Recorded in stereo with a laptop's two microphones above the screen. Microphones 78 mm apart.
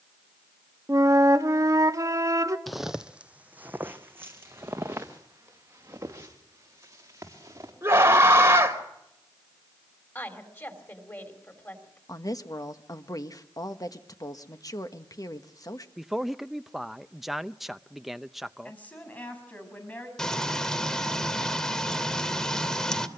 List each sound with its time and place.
0.9 s a flute: 45° right (ahead or behind), 1.4 m
2.7 s footsteps: centre (ahead or behind), 1.2 m; by 7.7 s 35° right (ahead or behind), 6.5 m
7.8 s a scream: 30° right (ahead or behind), 4 m
10.2 s a woman speaking: 30° left (ahead or behind), 3.5 m
12.1 s a woman speaking: 45° left (ahead or behind), 1.3 m
16.0 s a man speaking: 5° right (ahead or behind), 0.6 m
18.6 s a woman speaking: 20° left (ahead or behind), 7 m
20.2 s frying: 10° left (ahead or behind), 2.5 m